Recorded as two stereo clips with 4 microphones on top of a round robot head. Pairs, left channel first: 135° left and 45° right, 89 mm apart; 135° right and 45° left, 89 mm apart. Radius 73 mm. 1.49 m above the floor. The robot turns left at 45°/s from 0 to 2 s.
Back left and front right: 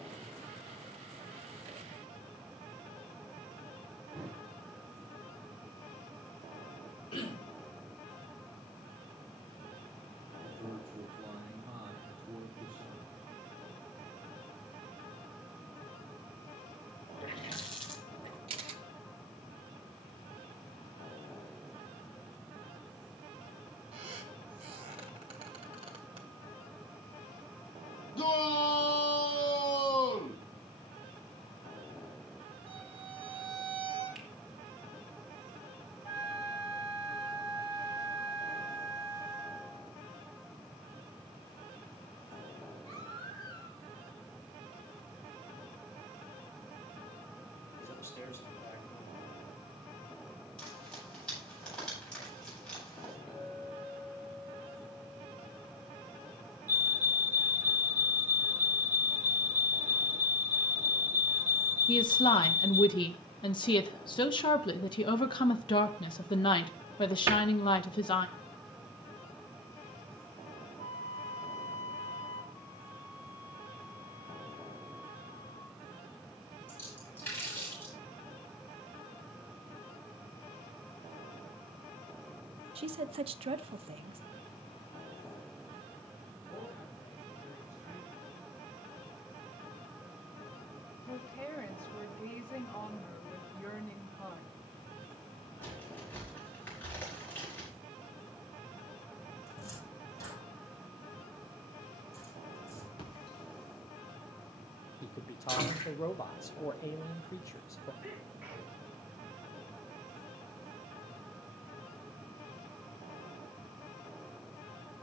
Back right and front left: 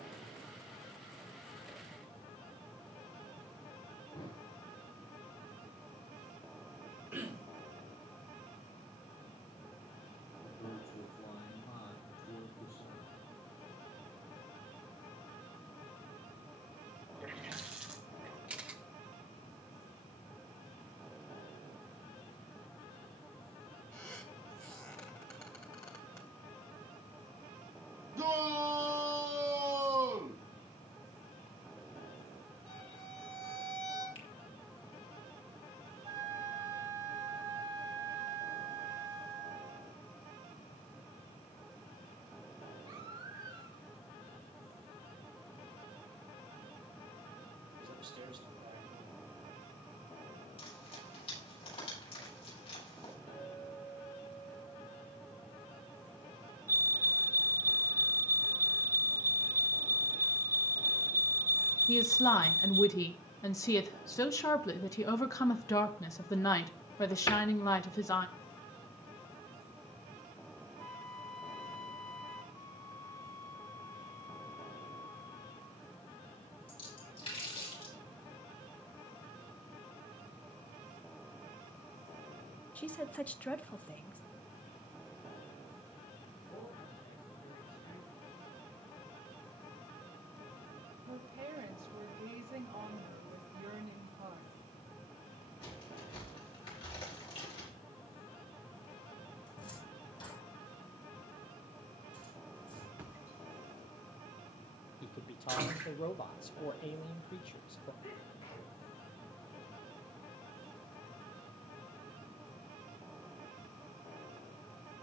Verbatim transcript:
Goal! He's upstairs in the back room. He is sly and witty, and seeth so sharply that he overcometh darkness of the night by the shining light of his eye. She said such dreadful things. Her parents were gazing on her with yearning heart. He could be talking to robots or alien creatures.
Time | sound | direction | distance
4.1 | a thud | 135° right | 8 m
7.1 | throat clearing | 115° left | 3 m
10.4 | a man speaking | 120° right | 3 m
17.1 | a running tap | 125° left | 0.8 m
18.5 | a camera shutter | 30° right | 0.9 m
23.9 | a squeak | 80° right | 1.6 m
28.1 | a shout | 105° left | 2 m
32.7 | a violin | 155° right | 5.5 m
34.1 | a finger snap | 135° right | 3.5 m
36.0 | a flute | 90° left | 4 m
42.8 | a baby crying | 90° left | 4.5 m
47.8 | a man speaking | 75° left | 4.5 m
50.6 | frying | 145° right | 10 m
53.3 | a clink | 135° right | 9 m
56.7 | a fire alarm | 10° left | 1.1 m
61.9 | a woman speaking | 170° left | 0.9 m
67.3 | a cupboard door | 105° right | 1.9 m
70.8 | a flute | 160° left | 3 m
72.5 | a flute | straight behind | 3.5 m
76.7 | a splash | 155° right | 9 m
82.8 | a woman speaking | 60° right | 0.9 m
86.5 | a woman speaking | 160° right | 6.5 m
91.0 | a woman speaking | 60° left | 1.7 m
95.6 | a crack | 160° right | 5 m
99.5 | a cupboard door | 165° right | 7.5 m
103.0 | a splash | 115° left | 4 m
105.0 | a man speaking | 170° right | 0.6 m
108.0 | a sneeze | 115° right | 3 m